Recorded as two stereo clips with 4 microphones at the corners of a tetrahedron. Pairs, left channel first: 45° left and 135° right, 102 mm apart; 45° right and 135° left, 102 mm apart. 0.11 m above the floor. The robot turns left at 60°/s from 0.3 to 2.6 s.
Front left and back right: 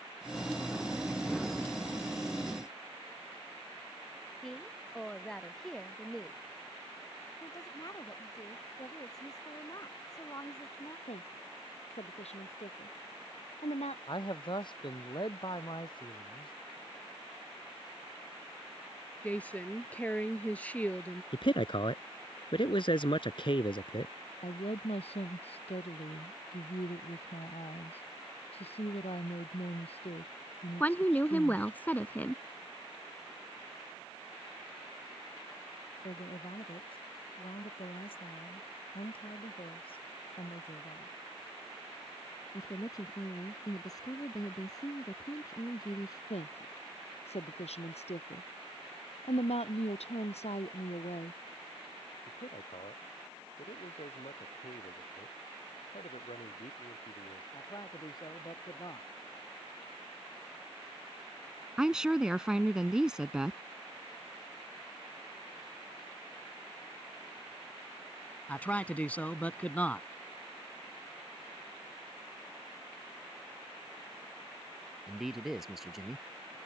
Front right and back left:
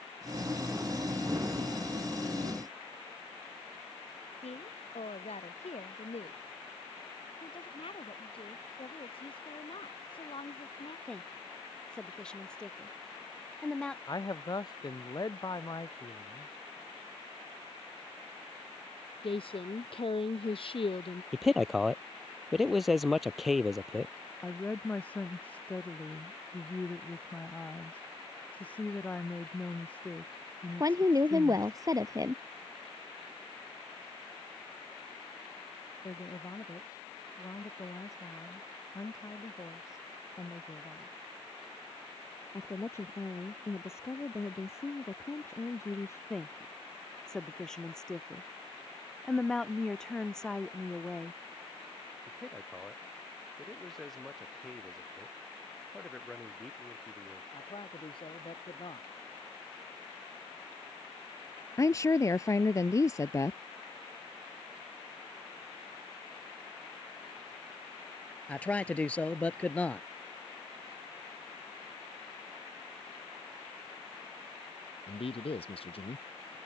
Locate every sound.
4.4 s a woman speaking: 40° right
7.4 s a woman speaking: 10° right
11.1 s a woman speaking: 35° left
14.1 s a man speaking: 5° left
19.2 s a woman speaking: 30° right
21.3 s a man speaking: 45° left
24.4 s a woman speaking: 30° left
30.8 s a woman speaking: 110° left
36.0 s a woman speaking: 15° left
42.5 s a woman speaking: 10° left
46.3 s a woman speaking: 40° left
52.3 s a man speaking: 45° left
57.5 s a man speaking: 5° right
61.8 s a woman speaking: 55° right
68.5 s a man speaking: straight ahead
75.1 s a man speaking: 50° right